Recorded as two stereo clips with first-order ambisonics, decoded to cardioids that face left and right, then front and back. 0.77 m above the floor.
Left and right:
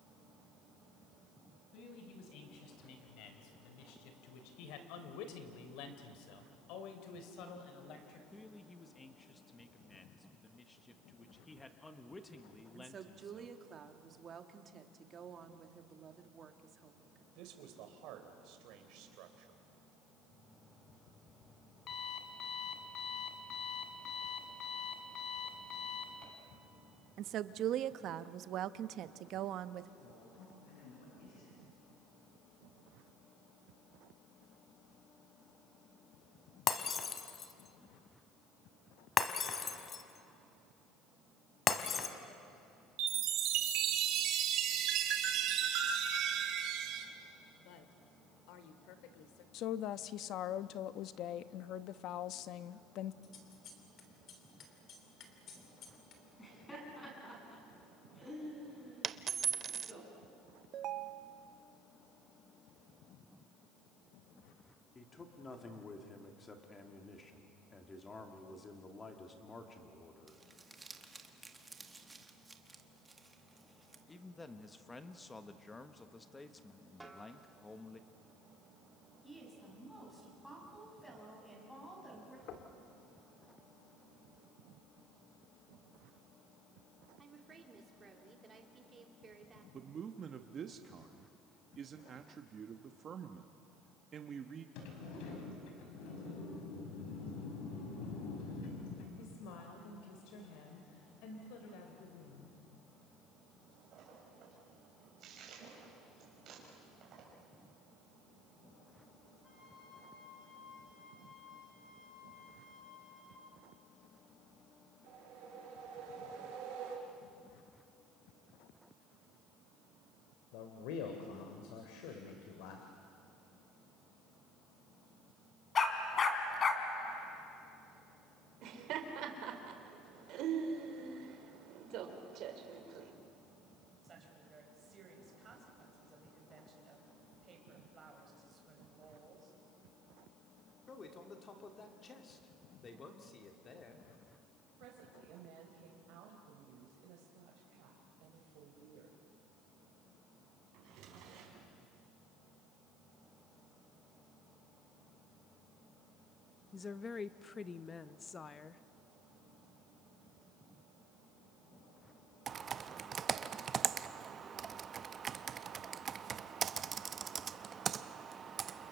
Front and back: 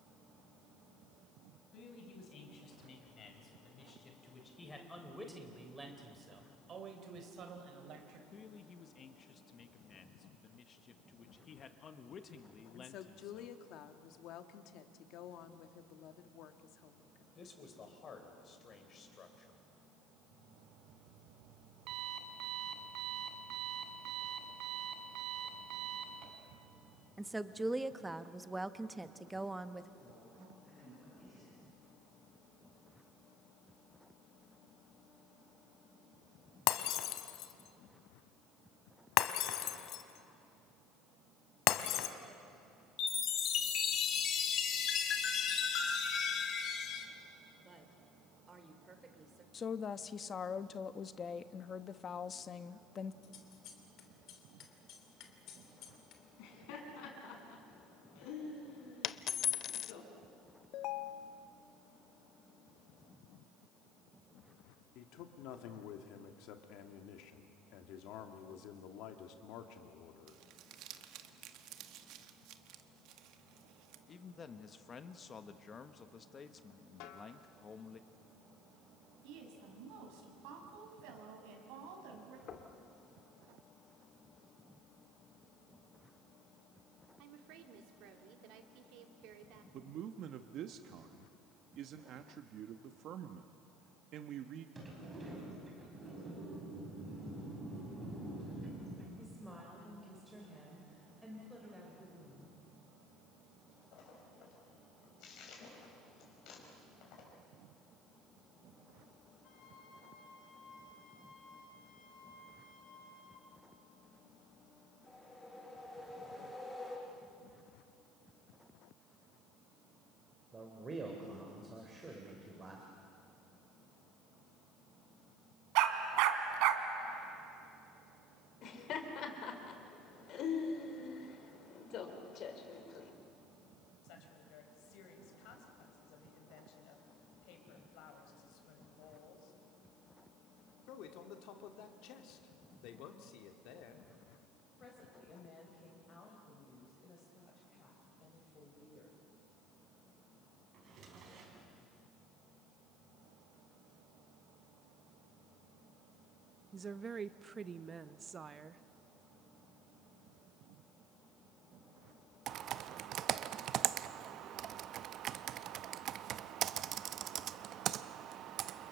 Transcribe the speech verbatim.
Clearly he was anxious to make amends for the mischief to which he had unwittingly lent himself, owing to his subtle and electric... Clearly he was anxious to make amends for the mischief to which he had unwittingly and lent so himself. So Julia Cloud was well content to go on with her beloved work as Hoboken. This was the heart of the strange structure. And so Julia Cloud was well content to go on with So thus he sorrowed till it was day, and heard the fowls sing. Then he took nothing with him except ammunition, and his army was in the lightest marching order. Even then his friends saw the germs of the statesman in the lank, homely... He is the most awful fellow in all the world. I'm afraid, Miss Brodie, that I've behaved very badly. But movement of this kind is an attribute of the firmament, and we read... He smiled and kissed her hand, and fluttered out of the room. The real clowns are sure to make you laugh. Don't judge me, please. Such were the very serious consequences of the invention of paper flowers to swim bowls. Throw it on the top of that chest. They won't see it there. Presently, a man came out of the mews in a slouch cap and a full beard. These are very pretty men, sire.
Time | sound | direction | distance
1.7 | a man speaking | 50° left | 5 m
8.3 | a man speaking | 20° left | 1.1 m
12.8 | a woman speaking | 30° right | 1.5 m
17.4 | a man speaking | 60° right | 3.5 m
20.3 | an alarm clock | 140° left | 3 m
27.2 | a woman speaking | 100° right | 0.8 m
30.0 | a man speaking | 90° left | 8.5 m
36.7 | breaking glass | 25° left | 1.2 m
43.0 | a chime | 50° right | 2 m
47.6 | a woman speaking | 110° left | 2.5 m
49.5 | a woman speaking | 60° left | 0.7 m
53.2 | scissors | 40° left | 3 m
56.4 | laughter | 10° left | 6.5 m
59.0 | a dropped coin | 35° right | 0.6 m
60.7 | a ringtone | 40° right | 0.8 m
65.0 | a man speaking | 20° left | 2 m
70.3 | crumpling | 165° right | 1.3 m
74.1 | a man speaking | 25° left | 0.9 m
77.0 | a snare drum | 5° right | 1.9 m
79.2 | a woman speaking | 175° left | 6 m
82.5 | knocking | 50° left | 2.0 m
87.2 | a woman speaking | 160° right | 2.5 m
89.7 | a man speaking | 145° right | 0.9 m
94.8 | a sliding door | 105° left | 5 m
99.2 | a woman speaking | 95° left | 3.5 m
103.9 | a splash | 40° right | 5.5 m
109.4 | a flute | 25° left | 7.5 m
115.0 | a whoosh | 95° right | 6.5 m
120.5 | a man speaking | 105° left | 2.5 m
125.8 | a dog barking | 155° left | 2.0 m
128.6 | laughter | 50° right | 3.5 m
134.0 | a woman speaking | 20° right | 4.5 m
140.9 | a man speaking | 25° left | 2 m
144.8 | a woman speaking | 60° right | 3 m
150.7 | a drawer | 125° right | 4 m
156.7 | a woman speaking | 140° left | 0.5 m
162.5 | typing on a keyboard | 145° right | 0.6 m